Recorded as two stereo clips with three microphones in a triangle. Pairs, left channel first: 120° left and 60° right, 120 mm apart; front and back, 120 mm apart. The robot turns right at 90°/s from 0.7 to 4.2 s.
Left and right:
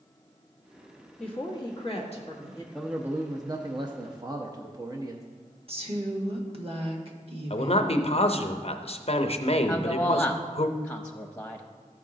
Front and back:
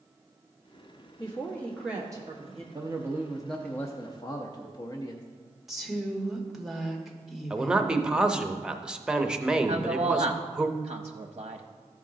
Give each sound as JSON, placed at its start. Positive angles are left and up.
{"t": 1.2, "sound": "a woman speaking", "azimuth_deg": 35, "distance_m": 1.5}
{"t": 2.7, "sound": "a man speaking", "azimuth_deg": -155, "distance_m": 0.6}
{"t": 5.7, "sound": "a woman speaking", "azimuth_deg": -95, "distance_m": 1.3}
{"t": 7.5, "sound": "a man speaking", "azimuth_deg": 95, "distance_m": 0.7}
{"t": 9.7, "sound": "a man speaking", "azimuth_deg": -165, "distance_m": 0.6}